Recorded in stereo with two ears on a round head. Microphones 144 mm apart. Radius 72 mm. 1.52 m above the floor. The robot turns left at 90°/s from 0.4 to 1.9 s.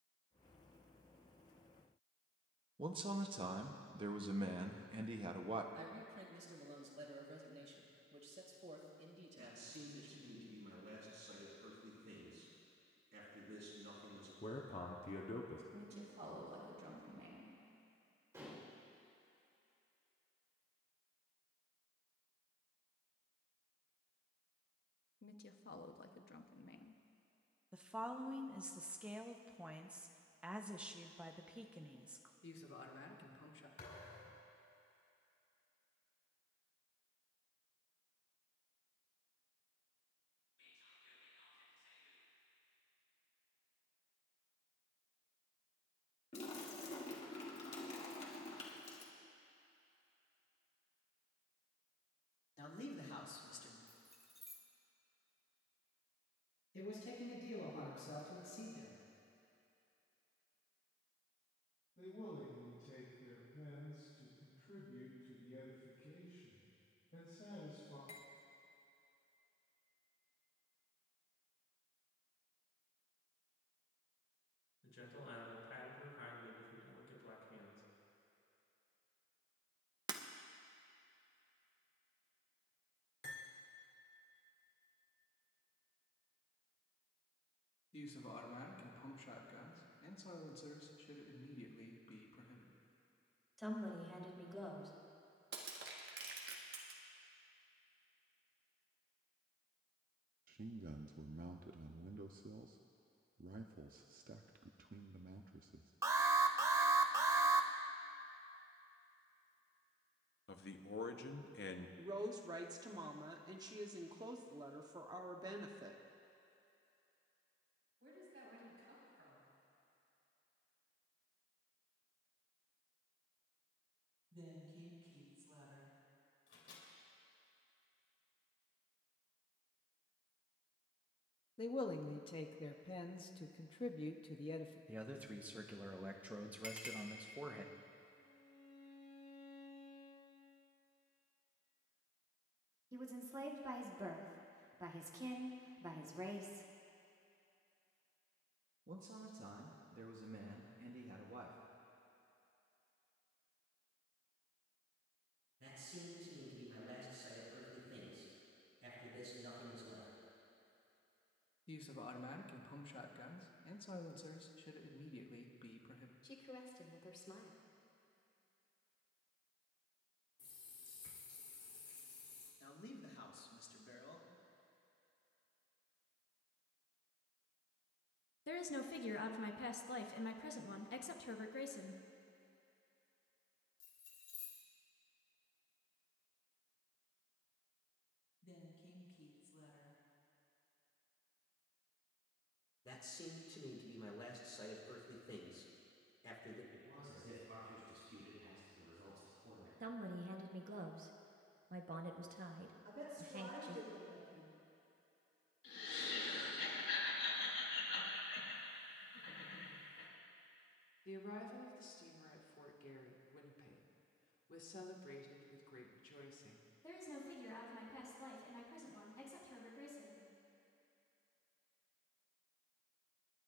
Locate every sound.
2.8 s a man speaking: 30° right (ahead or behind), 0.8 m
5.7 s a man speaking: 45° right (ahead or behind), 2 m
9.4 s a man speaking: 80° right, 4.5 m
14.4 s a man speaking: 35° left (ahead or behind), 0.8 m
15.7 s a woman speaking: 45° right (ahead or behind), 4 m
18.3 s dishes clattering: 15° right (ahead or behind), 4 m
25.2 s a woman speaking: 65° left (ahead or behind), 0.9 m
27.7 s a woman speaking: 5° right (ahead or behind), 0.8 m
32.4 s a man speaking: 75° left (ahead or behind), 1.7 m
33.8 s a thud: 60° left (ahead or behind), 5 m
40.6 s whispering: 75° left (ahead or behind), 4 m
46.3 s a splash: 40° left (ahead or behind), 2.0 m
52.6 s a man speaking: 45° left (ahead or behind), 2.5 m
53.9 s keys jangling: centre (ahead or behind), 1.4 m
56.7 s a man speaking: 85° left, 5.5 m
62.0 s a man speaking: 50° left (ahead or behind), 3.5 m
68.1 s cutlery clinking: 40° left (ahead or behind), 1.0 m
74.8 s a man speaking: 85° left, 5 m
80.1 s breaking glass: 25° right (ahead or behind), 0.7 m
83.2 s cutlery clinking: 75° left (ahead or behind), 3 m
87.9 s a man speaking: 40° left (ahead or behind), 1.7 m
93.6 s a woman speaking: centre (ahead or behind), 2.5 m
95.5 s crushing: 70° right (ahead or behind), 1.7 m
100.5 s a man speaking: 60° right (ahead or behind), 0.6 m
106.0 s an alarm: 20° right (ahead or behind), 0.7 m
110.5 s a man speaking: 70° left (ahead or behind), 0.9 m
112.0 s a woman speaking: 25° right (ahead or behind), 0.9 m
118.0 s a woman speaking: 65° right (ahead or behind), 4.5 m
124.3 s a woman speaking: 30° right (ahead or behind), 5.5 m
126.5 s a microwave: 85° left, 3 m
131.6 s a man speaking: 35° left (ahead or behind), 0.7 m
134.9 s a man speaking: 10° right (ahead or behind), 0.9 m
136.6 s a clink: 10° right (ahead or behind), 1.6 m
138.1 s a violin: 80° left, 5 m
142.9 s a woman speaking: 20° right (ahead or behind), 1.3 m
148.9 s a man speaking: 55° right (ahead or behind), 1.1 m
155.6 s a man speaking: 80° right, 5 m
161.7 s a man speaking: 35° left (ahead or behind), 1.1 m
166.2 s a woman speaking: 25° left (ahead or behind), 1.6 m
170.4 s a running tap: 30° left (ahead or behind), 3 m
172.6 s a man speaking: 65° left (ahead or behind), 1.7 m
178.5 s a woman speaking: 70° left (ahead or behind), 1.0 m
183.8 s keys jangling: 80° left, 4 m
188.4 s a woman speaking: 80° left, 5 m
192.8 s a man speaking: 25° left (ahead or behind), 2.0 m
196.7 s a man speaking: 70° right (ahead or behind), 5 m
199.8 s a woman speaking: 55° right (ahead or behind), 1.0 m
202.8 s a woman speaking: 70° right (ahead or behind), 3.5 m
205.6 s laughter: 80° left, 5.5 m
211.1 s a woman speaking: 55° left (ahead or behind), 1.7 m
216.8 s a woman speaking: 20° left (ahead or behind), 4 m